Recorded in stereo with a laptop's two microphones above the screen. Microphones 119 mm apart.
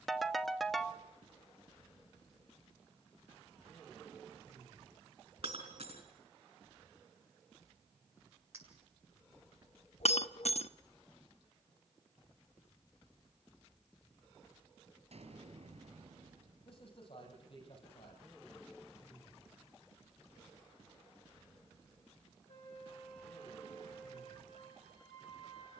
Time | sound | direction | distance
0.1 | a ringtone | centre (ahead or behind) | 1.0 m
5.4 | breaking glass | 50° right (ahead or behind) | 5 m
8.5 | a clink | 20° right (ahead or behind) | 7.5 m
10.0 | breaking glass | 65° left (ahead or behind) | 0.7 m
15.1 | an explosion | 60° right (ahead or behind) | 4.5 m
16.6 | a man speaking | 55° left (ahead or behind) | 8.5 m
22.5 | a flute | 65° left (ahead or behind) | 5 m